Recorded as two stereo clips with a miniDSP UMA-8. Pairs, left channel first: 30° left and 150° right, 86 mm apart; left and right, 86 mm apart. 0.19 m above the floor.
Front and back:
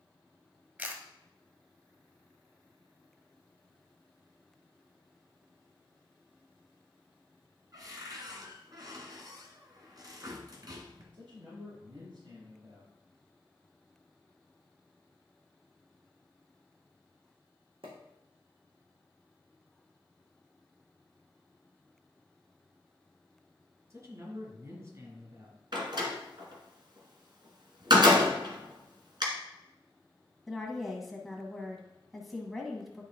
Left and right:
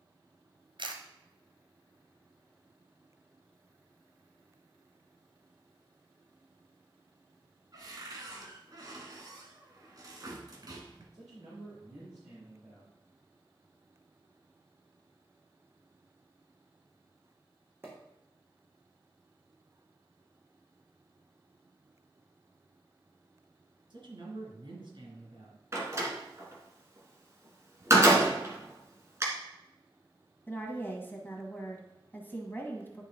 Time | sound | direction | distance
0.8 | a camera shutter | 80° right | 1.4 m
7.7 | a cupboard door | 120° right | 1.8 m
11.1 | a man speaking | 135° right | 4 m
17.8 | a pop | 155° right | 2.5 m
23.9 | a man speaking | 100° right | 2.5 m
25.7 | a door slam | 140° right | 1.9 m
30.5 | a woman speaking | 120° left | 1.6 m